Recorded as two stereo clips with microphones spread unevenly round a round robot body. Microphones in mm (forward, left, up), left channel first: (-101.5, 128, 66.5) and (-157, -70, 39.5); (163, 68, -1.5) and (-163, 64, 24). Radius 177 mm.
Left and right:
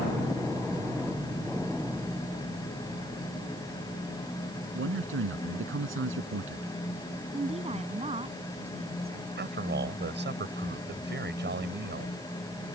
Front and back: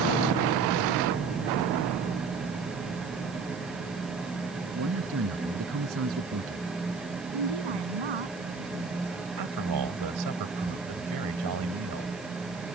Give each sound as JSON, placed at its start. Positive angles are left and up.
{"t": 4.8, "sound": "a man speaking", "azimuth_deg": -125}
{"t": 7.3, "sound": "a woman speaking", "azimuth_deg": -165}
{"t": 9.4, "sound": "a man speaking", "azimuth_deg": -140}